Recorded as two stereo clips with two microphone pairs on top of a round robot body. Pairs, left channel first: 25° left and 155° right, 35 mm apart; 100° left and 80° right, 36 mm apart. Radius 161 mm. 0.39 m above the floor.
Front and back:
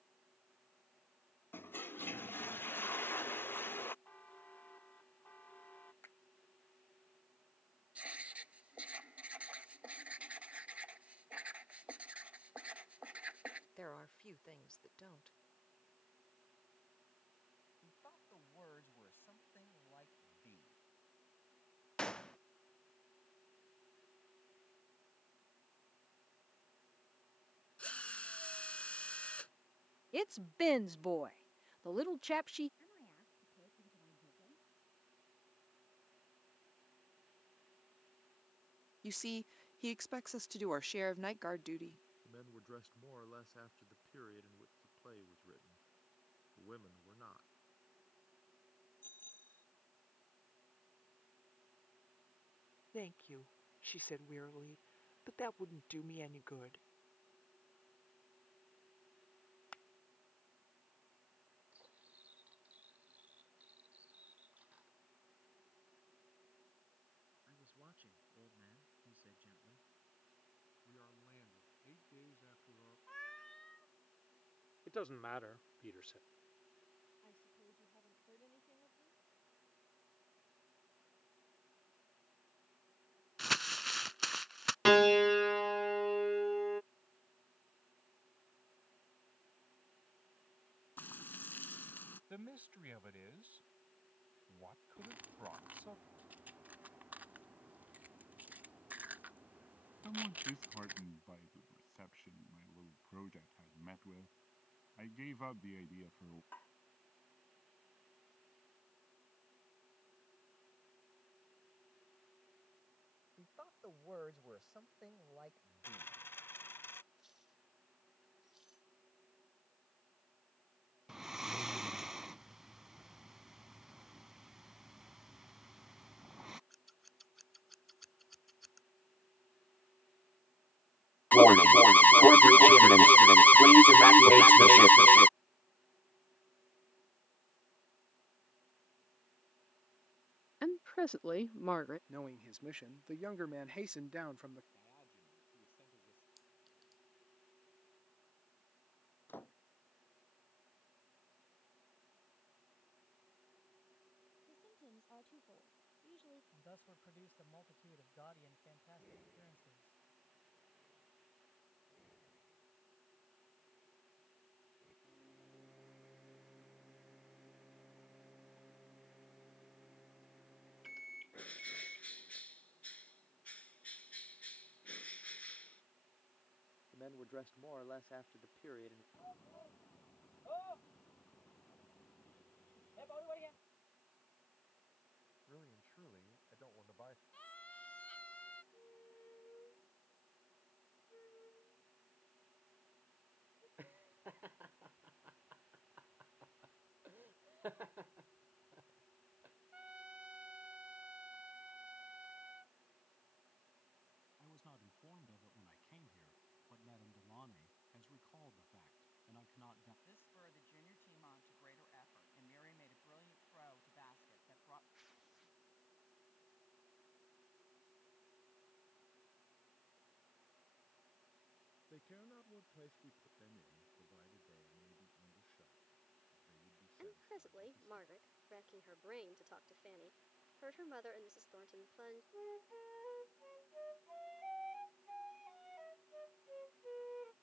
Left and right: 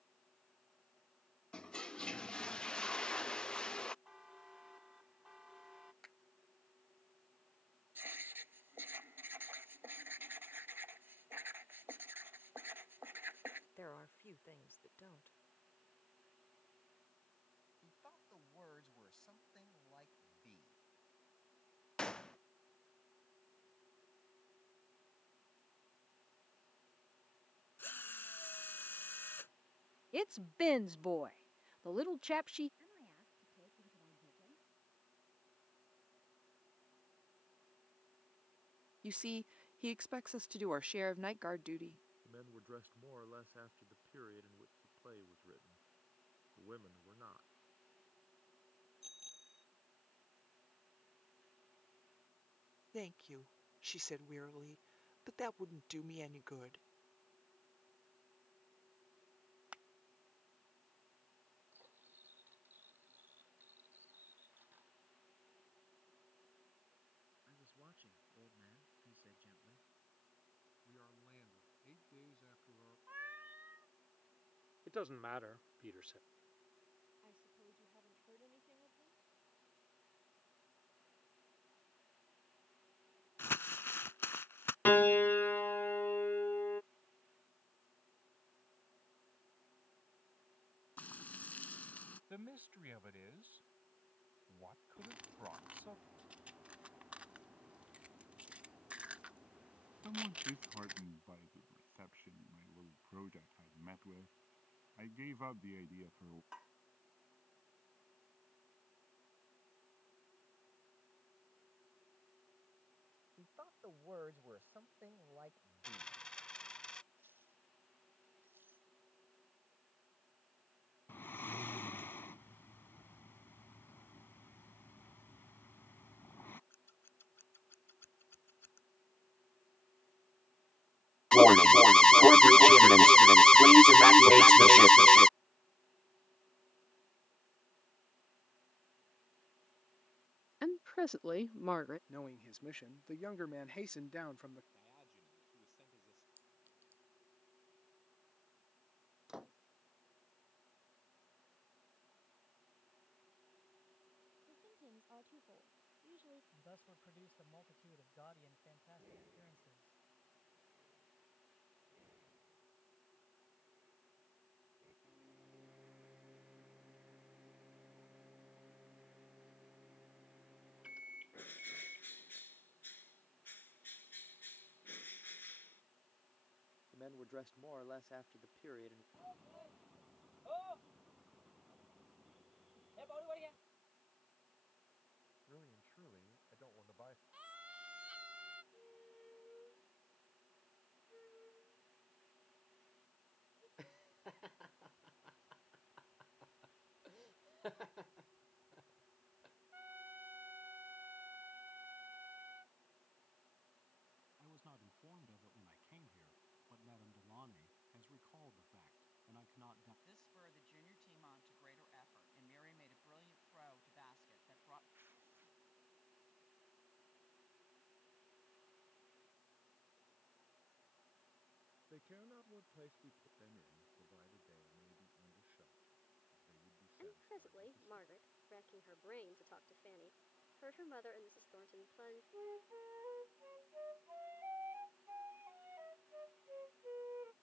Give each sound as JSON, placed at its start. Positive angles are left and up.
{"t": 1.5, "sound": "a toilet flushing", "azimuth_deg": 30}
{"t": 4.0, "sound": "a buzzer", "azimuth_deg": -15}
{"t": 6.0, "sound": "a clap", "azimuth_deg": 20}
{"t": 8.0, "sound": "writing", "azimuth_deg": -100}
{"t": 13.8, "sound": "a woman speaking", "azimuth_deg": 90}
{"t": 17.8, "sound": "a man speaking", "azimuth_deg": 25}
{"t": 22.0, "sound": "a gunshot", "azimuth_deg": 50}
{"t": 27.8, "sound": "a drill", "azimuth_deg": 80}
{"t": 30.1, "sound": "a woman speaking", "azimuth_deg": -90}
{"t": 32.8, "sound": "a woman speaking", "azimuth_deg": -25}
{"t": 39.0, "sound": "a woman speaking", "azimuth_deg": -70}
{"t": 42.2, "sound": "a man speaking", "azimuth_deg": -60}
{"t": 49.0, "sound": "a bicycle bell", "azimuth_deg": 0}
{"t": 52.9, "sound": "a woman speaking", "azimuth_deg": -5}
{"t": 59.7, "sound": "crushing", "azimuth_deg": -30}
{"t": 61.7, "sound": "cutlery clinking", "azimuth_deg": -110}
{"t": 67.5, "sound": "a man speaking", "azimuth_deg": -115}
{"t": 70.8, "sound": "a man speaking", "azimuth_deg": 35}
{"t": 73.1, "sound": "a cat meowing", "azimuth_deg": -50}
{"t": 74.9, "sound": "a man speaking", "azimuth_deg": -35}
{"t": 77.2, "sound": "a woman speaking", "azimuth_deg": -25}
{"t": 83.4, "sound": "crumpling", "azimuth_deg": 110}
{"t": 84.8, "sound": "a piano", "azimuth_deg": 110}
{"t": 91.0, "sound": "frying", "azimuth_deg": 55}
{"t": 92.3, "sound": "a man speaking", "azimuth_deg": -115}
{"t": 95.0, "sound": "cutlery clinking", "azimuth_deg": -125}
{"t": 100.0, "sound": "a man speaking", "azimuth_deg": -70}
{"t": 106.5, "sound": "tapping", "azimuth_deg": -15}
{"t": 113.4, "sound": "a man speaking", "azimuth_deg": -80}
{"t": 115.8, "sound": "a dropped coin", "azimuth_deg": 35}
{"t": 117.2, "sound": "keys jangling", "azimuth_deg": -75}
{"t": 121.1, "sound": "snoring", "azimuth_deg": 125}
{"t": 126.7, "sound": "scissors", "azimuth_deg": 110}
{"t": 131.3, "sound": "an alarm", "azimuth_deg": 30}
{"t": 140.6, "sound": "a woman speaking", "azimuth_deg": 30}
{"t": 142.1, "sound": "a man speaking", "azimuth_deg": 165}
{"t": 144.7, "sound": "a man speaking", "azimuth_deg": 0}
{"t": 146.4, "sound": "a clink", "azimuth_deg": -65}
{"t": 149.3, "sound": "a door slam", "azimuth_deg": -10}
{"t": 154.5, "sound": "a woman speaking", "azimuth_deg": -45}
{"t": 156.5, "sound": "a man speaking", "azimuth_deg": 55}
{"t": 159.0, "sound": "breathing", "azimuth_deg": -65}
{"t": 165.0, "sound": "a microwave", "azimuth_deg": -85}
{"t": 171.3, "sound": "a bird", "azimuth_deg": 75}
{"t": 176.9, "sound": "a man speaking", "azimuth_deg": 25}
{"t": 179.1, "sound": "a shout", "azimuth_deg": 0}
{"t": 185.5, "sound": "a man speaking", "azimuth_deg": 65}
{"t": 187.3, "sound": "a scream", "azimuth_deg": -25}
{"t": 188.7, "sound": "a squeak", "azimuth_deg": 20}
{"t": 193.8, "sound": "laughter", "azimuth_deg": -155}
{"t": 199.7, "sound": "a trumpet", "azimuth_deg": -100}
{"t": 204.4, "sound": "a man speaking", "azimuth_deg": -50}
{"t": 210.1, "sound": "a woman speaking", "azimuth_deg": 25}
{"t": 214.9, "sound": "tearing paper", "azimuth_deg": -75}
{"t": 221.9, "sound": "a man speaking", "azimuth_deg": -40}
{"t": 227.0, "sound": "a woman speaking", "azimuth_deg": 140}
{"t": 232.3, "sound": "a flute", "azimuth_deg": -75}